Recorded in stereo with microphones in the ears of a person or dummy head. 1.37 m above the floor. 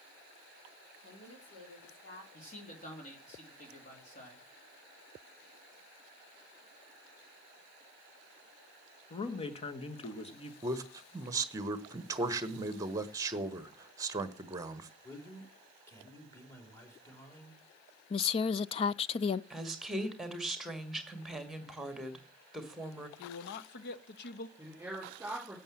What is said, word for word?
Ten minutes later, the staff... He seemed to dominate the seated figure by his side. The room they turned into was equal. With muscular contortion made the left shoulder strike the ground. Will you, can you be my wife, darling? Monsieur is attached to the... As Kate and her strange companion parted, the former... You will not forget that you believe in aristocracy.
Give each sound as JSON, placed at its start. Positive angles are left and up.
{"t": 1.0, "sound": "a woman speaking", "side_deg": 80, "distance_m": 3.5}
{"t": 2.3, "sound": "a man speaking", "side_deg": 45, "distance_m": 3.0}
{"t": 9.1, "sound": "a man speaking", "side_deg": 30, "distance_m": 1.3}
{"t": 10.6, "sound": "a man speaking", "side_deg": -20, "distance_m": 1.1}
{"t": 15.0, "sound": "a man speaking", "side_deg": 20, "distance_m": 3.5}
{"t": 18.1, "sound": "a woman speaking", "side_deg": 30, "distance_m": 0.5}
{"t": 19.5, "sound": "a woman speaking", "side_deg": -5, "distance_m": 2.0}
{"t": 23.2, "sound": "a woman speaking", "side_deg": 60, "distance_m": 1.2}
{"t": 24.6, "sound": "a man speaking", "side_deg": -15, "distance_m": 4.0}